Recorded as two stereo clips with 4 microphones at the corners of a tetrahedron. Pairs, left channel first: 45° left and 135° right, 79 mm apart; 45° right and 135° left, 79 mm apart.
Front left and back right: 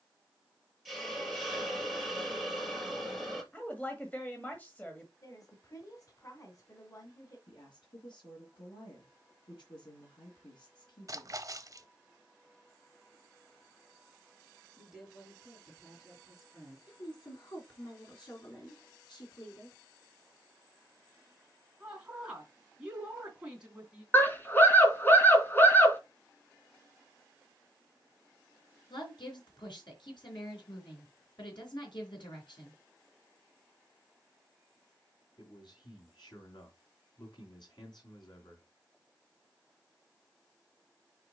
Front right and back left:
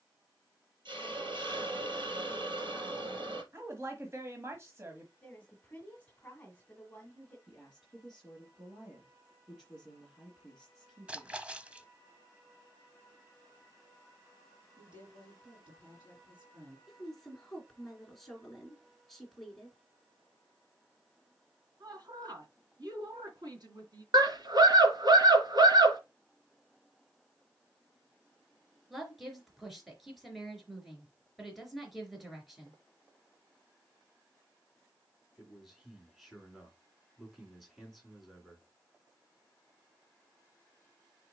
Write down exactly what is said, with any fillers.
I would like it very much, sir. There is the prettiest prize for the one who hit. He asked for the sword of Goliath, which was in the high priest's keeping. He did what he could to patch up his friend. Give me some hope, my little Chauvelin, she pleaded. Aha! You are acquainted with the... Love gives the push that keeps a marriage moving, but it does not give the direction. It was he, sure enough, looking as handsome as ever.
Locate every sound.
0.8 s a hiss: 135° left, 4 m
3.5 s a woman speaking: 105° left, 1.3 m
5.2 s a woman speaking: 20° left, 1.9 m
7.5 s a woman speaking: 50° left, 3 m
11.1 s a splash: 155° right, 0.7 m
14.8 s a woman speaking: 135° left, 4.5 m
16.9 s a woman speaking: 40° left, 3.5 m
21.8 s a woman speaking: 150° left, 2.5 m
24.1 s a scream: 110° left, 3 m
28.9 s a woman speaking: 45° left, 3.5 m
35.4 s a man speaking: 45° left, 3.5 m